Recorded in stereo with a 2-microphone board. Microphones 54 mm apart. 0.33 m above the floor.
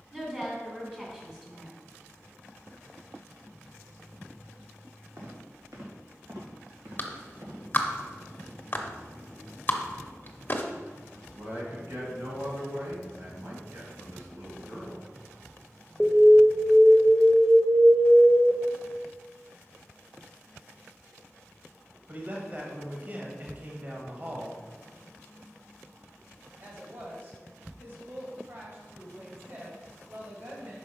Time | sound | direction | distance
0.1 | a woman speaking | 10° right (ahead or behind) | 2.5 m
5.2 | footsteps | 65° right (ahead or behind) | 2.5 m
7.0 | a clap | 35° left (ahead or behind) | 0.7 m
11.3 | a man speaking | 55° right (ahead or behind) | 3 m
16.0 | an alarm | 10° right (ahead or behind) | 0.8 m
22.1 | a man speaking | 35° right (ahead or behind) | 1.2 m
26.6 | a woman speaking | 45° right (ahead or behind) | 2.0 m